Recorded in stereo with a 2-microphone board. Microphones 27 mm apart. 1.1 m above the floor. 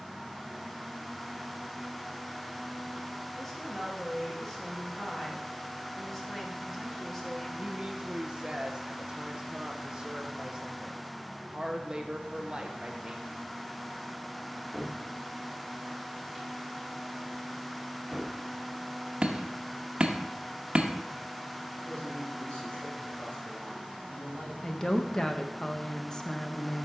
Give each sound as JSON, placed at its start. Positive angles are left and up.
{"t": 3.4, "sound": "a woman speaking", "side_deg": 15, "distance_m": 1.7}
{"t": 7.6, "sound": "a woman speaking", "side_deg": -30, "distance_m": 0.6}
{"t": 14.5, "sound": "a cupboard door", "side_deg": 0, "distance_m": 2.0}
{"t": 19.2, "sound": "hammering", "side_deg": -40, "distance_m": 0.9}
{"t": 21.8, "sound": "a man speaking", "side_deg": 60, "distance_m": 4.0}
{"t": 24.6, "sound": "a woman speaking", "side_deg": 25, "distance_m": 0.8}